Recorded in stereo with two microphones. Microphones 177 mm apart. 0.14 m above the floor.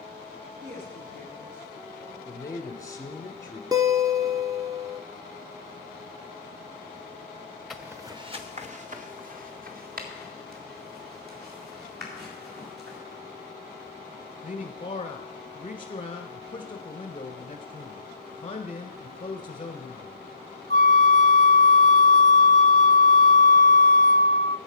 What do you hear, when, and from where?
0.6 s a woman speaking: 80° right, 8 m; by 2.2 s 75° right (ahead or behind), 8 m
2.3 s a man speaking: 20° left (ahead or behind), 1.6 m
3.7 s a guitar: 20° right (ahead or behind), 0.8 m
7.7 s footsteps: centre (ahead or behind), 0.9 m; by 13.0 s 65° right (ahead or behind), 6 m
14.4 s a man speaking: 30° left (ahead or behind), 1.2 m
20.7 s a flute: 80° right, 0.9 m